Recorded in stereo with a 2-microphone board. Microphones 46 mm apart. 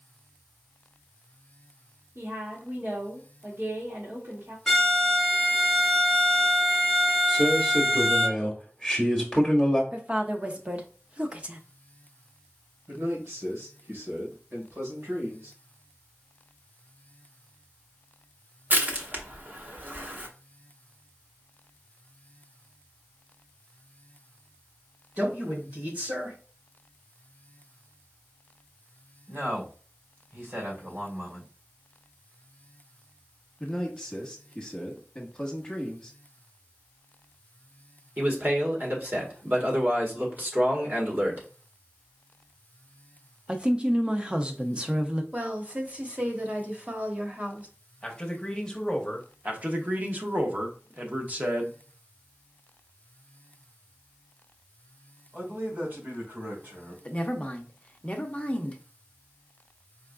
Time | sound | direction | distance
2.1 | a woman speaking | 55° right (ahead or behind) | 1.5 m
4.7 | a violin | 5° left (ahead or behind) | 0.9 m
7.3 | a man speaking | centre (ahead or behind) | 1.2 m
9.9 | a woman speaking | 25° right (ahead or behind) | 0.7 m
12.9 | a man speaking | 70° right (ahead or behind) | 3 m
18.7 | crushing | 40° right (ahead or behind) | 1.0 m
25.2 | a man speaking | 40° right (ahead or behind) | 2.5 m
29.3 | a man speaking | 50° right (ahead or behind) | 3 m
33.6 | a man speaking | 20° left (ahead or behind) | 1.1 m
38.2 | a man speaking | 45° right (ahead or behind) | 1.5 m
43.5 | a woman speaking | 20° right (ahead or behind) | 0.5 m
45.3 | a woman speaking | 30° right (ahead or behind) | 1.1 m
48.0 | a man speaking | 20° left (ahead or behind) | 1.0 m
49.5 | a man speaking | 35° right (ahead or behind) | 1.0 m
55.3 | a man speaking | 40° right (ahead or behind) | 2.5 m
57.0 | a woman speaking | 30° left (ahead or behind) | 0.8 m